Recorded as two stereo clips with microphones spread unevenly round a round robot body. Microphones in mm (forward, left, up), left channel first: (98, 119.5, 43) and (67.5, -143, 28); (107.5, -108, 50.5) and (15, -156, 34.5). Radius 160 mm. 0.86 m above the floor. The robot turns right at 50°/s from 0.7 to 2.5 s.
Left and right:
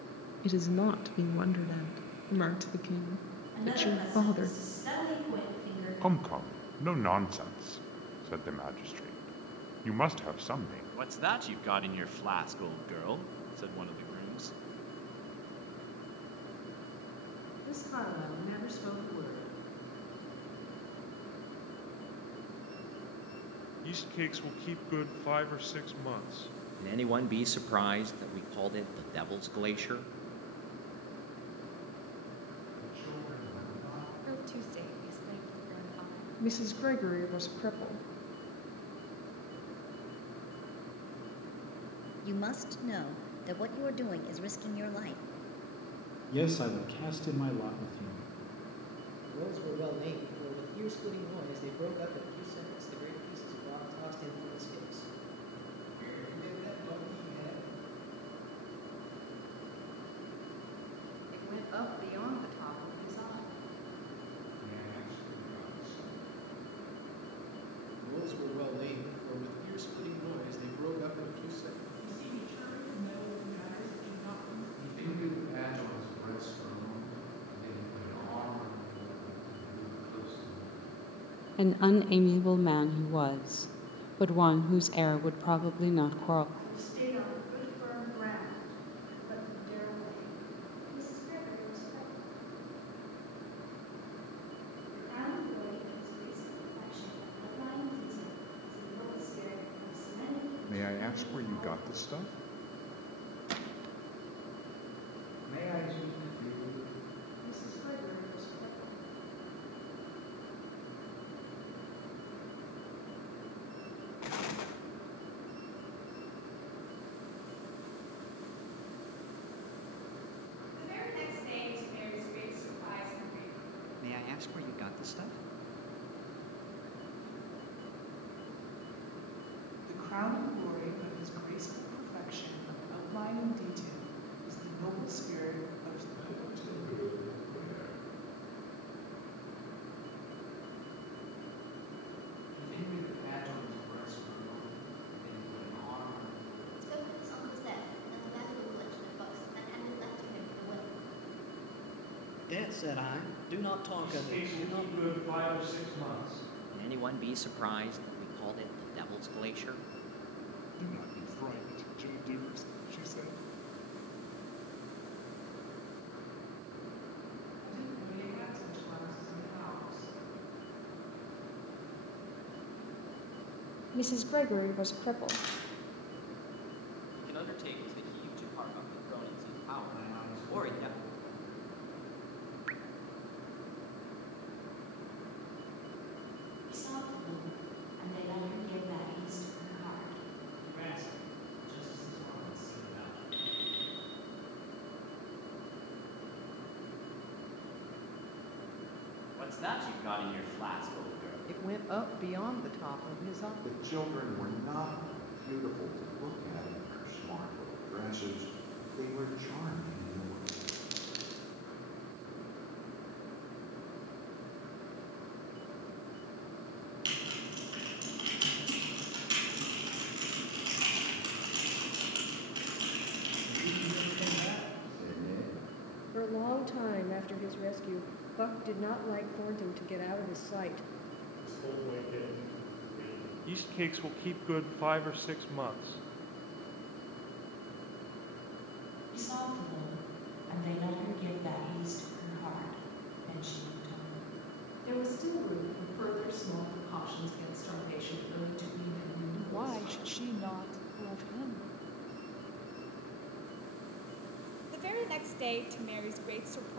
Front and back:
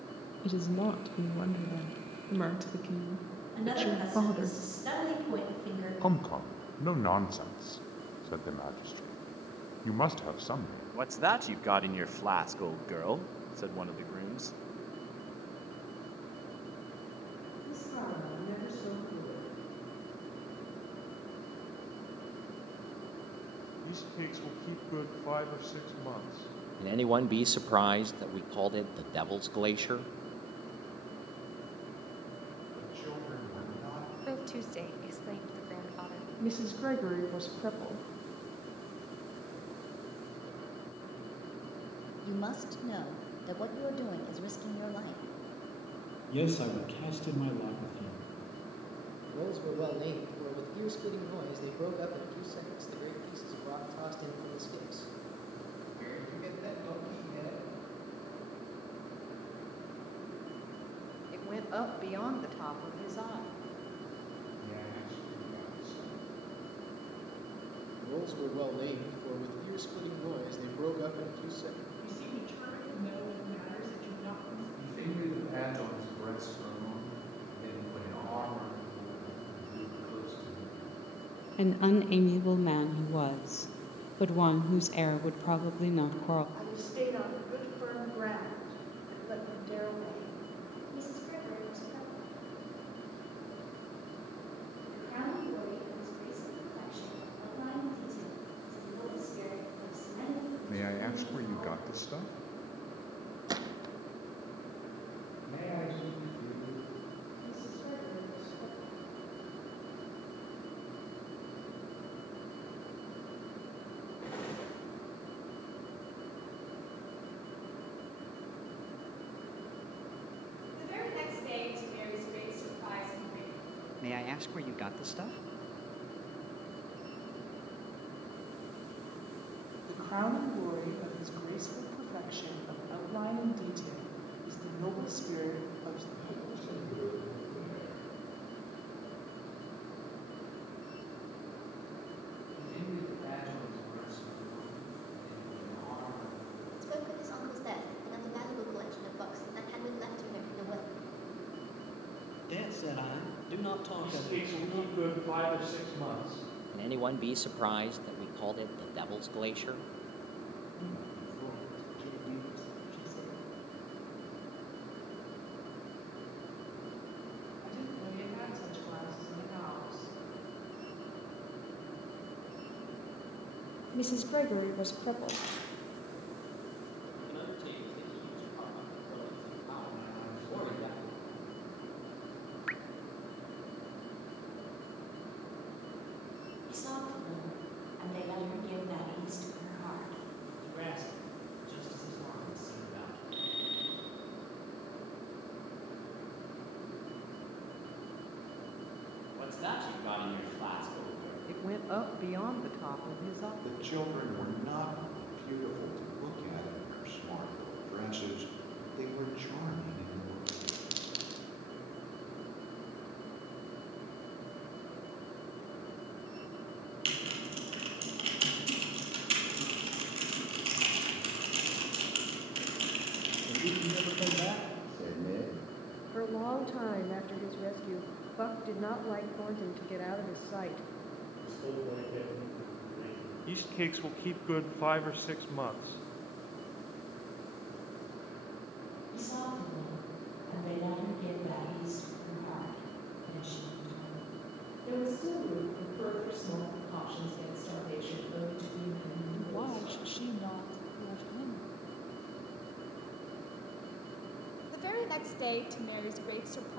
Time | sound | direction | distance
0.4 | a woman speaking | 35° left | 0.6 m
3.5 | a woman speaking | 110° right | 7 m
6.0 | a man speaking | 15° right | 0.5 m
10.9 | a man speaking | 95° right | 0.5 m
17.6 | a woman speaking | 60° left | 1.6 m
23.8 | a man speaking | 80° left | 0.6 m
26.8 | a man speaking | 130° right | 0.5 m
32.7 | a man speaking | 95° right | 4.5 m
34.3 | a woman speaking | 70° right | 1.4 m
36.4 | a woman speaking | 135° left | 0.8 m
42.2 | a woman speaking | 55° left | 0.7 m
46.3 | a man speaking | 10° left | 1.4 m
49.3 | a man speaking | 155° right | 1.3 m
55.9 | a man speaking | 100° right | 7 m
61.3 | a woman speaking | 65° right | 1.6 m
64.6 | a man speaking | 120° right | 3 m
68.0 | a man speaking | 120° right | 2 m
72.0 | a woman speaking | 130° right | 7 m
74.8 | a man speaking | 90° right | 4 m
81.6 | a woman speaking | 10° left | 0.6 m
86.5 | a woman speaking | 110° right | 5 m
90.9 | a woman speaking | 130° right | 7.5 m
94.9 | a woman speaking | 160° right | 4.5 m
100.7 | a man speaking | 20° left | 0.9 m
103.5 | a gunshot | 100° right | 0.8 m
105.5 | a man speaking | 65° left | 2.5 m
107.4 | a woman speaking | 65° left | 2 m
114.2 | an explosion | 110° left | 0.6 m
120.8 | a woman speaking | 130° right | 5.5 m
124.0 | a man speaking | 75° right | 0.8 m
129.9 | a woman speaking | 115° right | 2.5 m
136.1 | a man speaking | 50° left | 5 m
142.5 | a man speaking | 115° left | 6.5 m
146.8 | a woman speaking | 100° right | 4 m
152.5 | a man speaking | 20° left | 1.4 m
154.0 | a man speaking | 115° right | 3 m
156.7 | a man speaking | 130° right | 0.6 m
160.8 | a man speaking | 75° left | 1.1 m
167.6 | a woman speaking | 105° right | 7.5 m
173.9 | a woman speaking | 15° left | 1.1 m
175.3 | a camera shutter | 40° left | 3.5 m
177.2 | a man speaking | 80° left | 2.0 m
179.9 | a man speaking | 60° left | 2.5 m
182.7 | dripping | 60° right | 0.6 m
186.7 | a woman speaking | 120° right | 7.5 m
190.6 | a man speaking | 115° right | 6.5 m
193.3 | an alarm clock | 155° left | 2 m
199.3 | a man speaking | 175° left | 2.5 m
201.5 | a woman speaking | 175° right | 0.9 m
203.6 | a man speaking | 175° right | 1.9 m
210.5 | a pop | 145° right | 1.3 m
217.1 | typing on a keyboard | 170° right | 1.9 m
223.5 | a man speaking | 95° right | 1.8 m
226.1 | a woman speaking | 105° left | 1.0 m
231.4 | a man speaking | 145° left | 5 m
233.5 | a man speaking | 35° right | 0.7 m
239.1 | a woman speaking | 85° left | 5.5 m
244.8 | a woman speaking | 130° left | 4 m
249.3 | a woman speaking | 10° right | 1.2 m
254.7 | a woman speaking | 30° right | 1.0 m